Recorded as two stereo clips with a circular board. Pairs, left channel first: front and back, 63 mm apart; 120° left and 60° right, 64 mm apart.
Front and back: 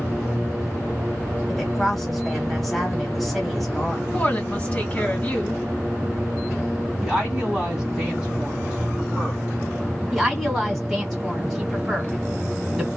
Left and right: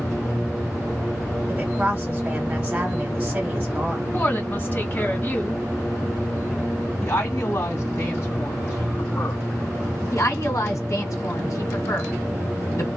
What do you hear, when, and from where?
1.5 s a woman speaking: 80° right, 1.0 m
4.1 s a woman speaking: 70° left, 2.5 m
7.0 s a woman speaking: 100° left, 2.5 m
10.1 s a woman speaking: 90° left, 2 m